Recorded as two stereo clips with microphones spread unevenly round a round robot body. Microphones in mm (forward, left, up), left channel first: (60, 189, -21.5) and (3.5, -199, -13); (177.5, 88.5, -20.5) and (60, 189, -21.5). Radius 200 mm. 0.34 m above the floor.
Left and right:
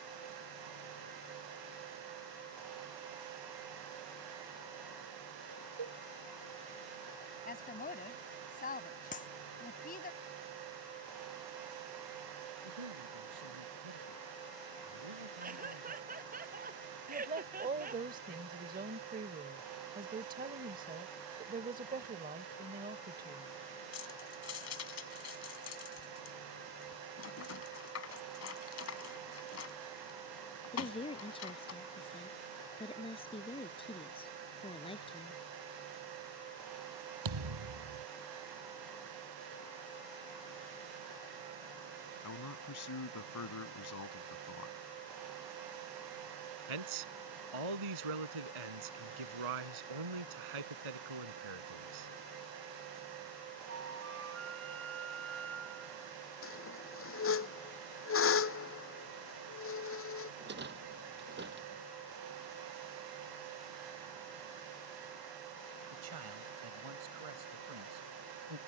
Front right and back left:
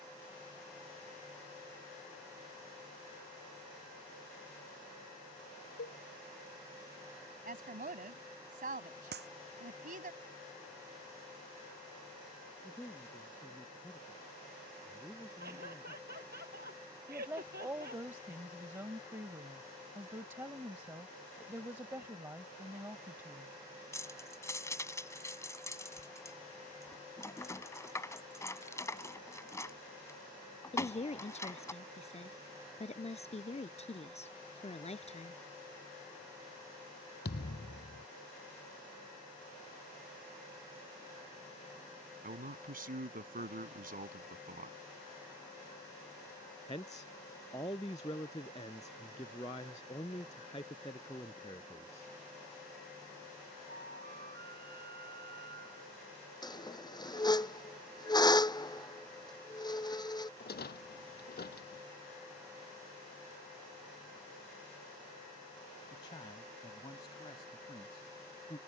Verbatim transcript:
As for motive, salvage. With either... He had left all those things of his own free will, as though telling himself that there was a better life than they offered to him. It is very interesting, he said, but it must be very tedious for a lifetime. I will not pursue the further result of the thought. Hence, all these relative ends can give rise only to hypothetical imperatives. The child had once caressed the prince, who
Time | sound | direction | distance
5.8 | a cowbell | 70° right | ?
7.5 | a woman speaking | 150° left | ?
9.1 | a clap | 155° left | ?
12.6 | a man speaking | 125° right | ?
15.4 | laughter | 170° right | ?
17.1 | a woman speaking | 155° right | ?
23.9 | keys jangling | 30° left | ?
30.7 | a woman speaking | 5° left | ?
37.2 | a thud | 75° right | ?
42.2 | a man speaking | 125° left | ?
46.7 | a man speaking | 115° right | ?
53.7 | a flute | 160° right | ?
56.4 | a squeak | 25° left | ?
60.4 | a rattle | 35° right | ?
65.9 | a man speaking | 95° right | ?